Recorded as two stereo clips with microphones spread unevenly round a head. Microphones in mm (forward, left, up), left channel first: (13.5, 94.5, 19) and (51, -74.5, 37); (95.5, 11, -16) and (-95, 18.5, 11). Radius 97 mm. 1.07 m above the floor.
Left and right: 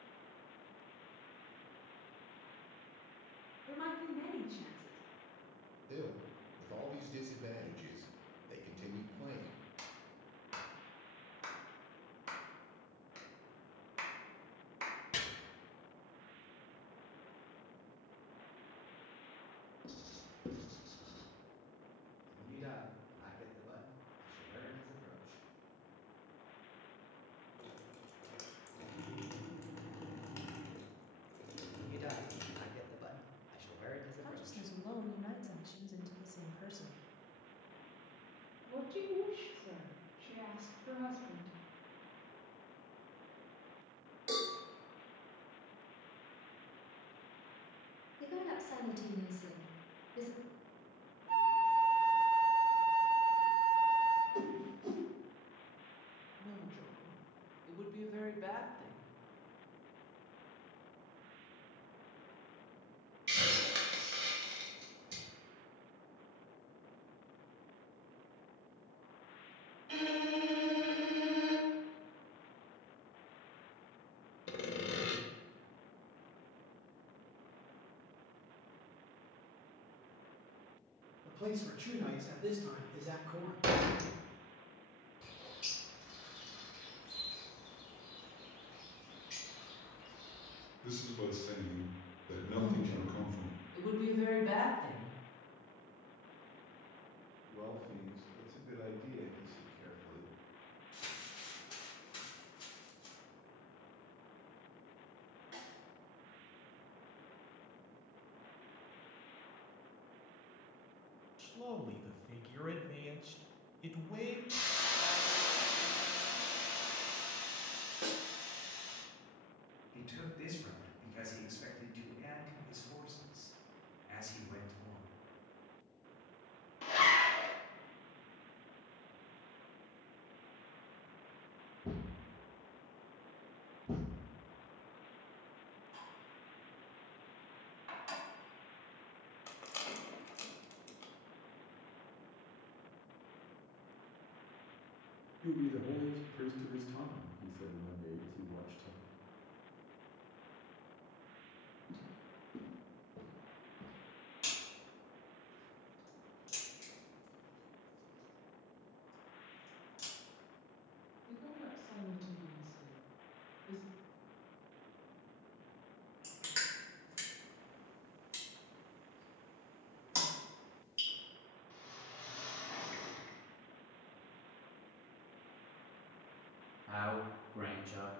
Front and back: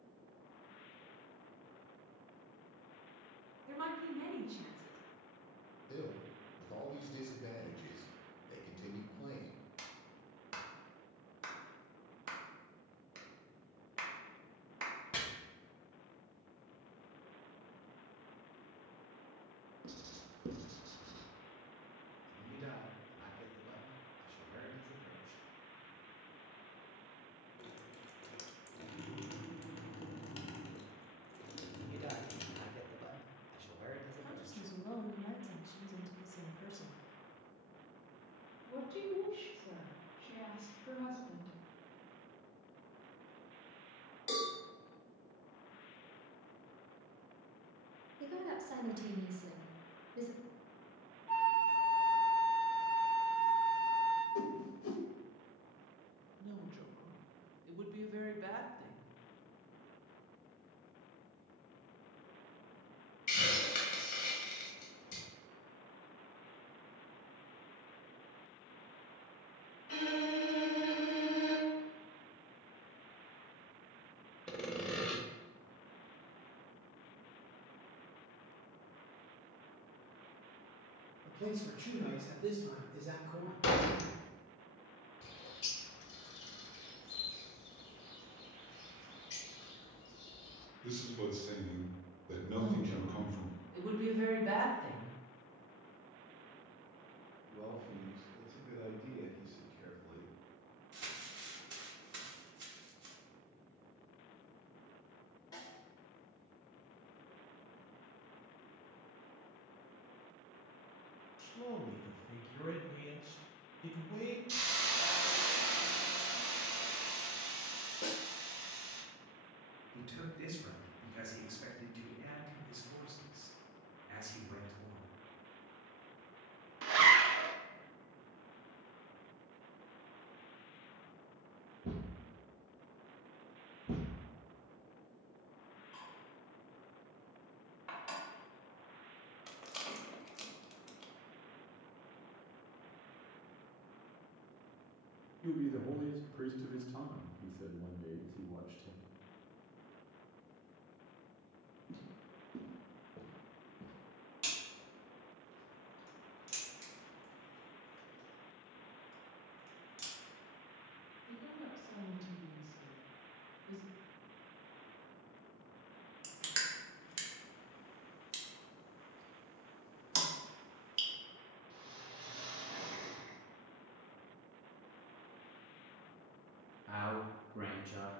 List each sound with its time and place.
3.7 s a woman speaking: straight behind, 0.8 m
5.9 s a man speaking: 45° right, 0.9 m
9.8 s a clap: 130° right, 0.9 m
15.1 s chopping: 75° left, 0.9 m
19.8 s writing: 165° left, 0.7 m
22.3 s a man speaking: 155° right, 1.1 m
27.6 s dripping: 30° left, 0.6 m
31.7 s a man speaking: 115° left, 0.8 m
34.2 s a woman speaking: 55° left, 0.8 m
38.7 s a woman speaking: 120° right, 2 m
44.3 s a cowbell: 60° right, 1.4 m
48.2 s a woman speaking: 130° left, 1.1 m
51.3 s a flute: 90° right, 0.6 m
54.4 s a whoosh: 20° right, 0.6 m
56.4 s a woman speaking: straight behind, 0.8 m
63.3 s a hiss: 50° right, 1.2 m
69.9 s a violin: 55° right, 1.7 m
74.5 s sawing: 90° left, 0.7 m
81.2 s a man speaking: 135° right, 1.2 m
83.6 s a door slam: 40° right, 0.9 m
85.2 s a bird: 15° right, 0.8 m
90.8 s a man speaking: 125° left, 1.4 m
92.5 s a woman speaking: 125° left, 1.8 m
97.5 s a man speaking: 125° right, 1.9 m
100.9 s crumpling: 170° left, 1.1 m
105.5 s a snare drum: 70° right, 1.2 m
111.4 s a man speaking: 25° left, 0.8 m
114.5 s a hiss: straight behind, 1.2 m
118.0 s a snare drum: 55° right, 0.7 m
119.9 s a man speaking: 145° left, 1.8 m
126.8 s a zipper: 160° left, 0.5 m
131.8 s a thud: 160° right, 1.4 m
135.9 s cutlery clinking: 100° right, 2 m
139.5 s a rattle: 70° left, 0.6 m
145.4 s a man speaking: 115° left, 1.9 m
151.9 s footsteps: 120° right, 1.4 m; by 154.0 s 100° left, 2 m
154.4 s a crack: 175° left, 1.7 m
161.3 s a woman speaking: 175° left, 2.5 m
166.2 s crushing: 155° right, 1.0 m
171.7 s a whoosh: 145° left, 0.7 m
176.9 s a man speaking: 140° right, 0.9 m